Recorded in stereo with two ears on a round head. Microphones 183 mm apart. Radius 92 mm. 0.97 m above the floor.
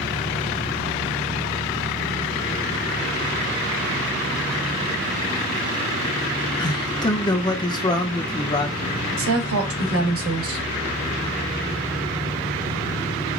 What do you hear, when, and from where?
6.6 s a man speaking: 20° left (ahead or behind), 0.5 m
9.2 s a woman speaking: 75° right (ahead or behind), 1.3 m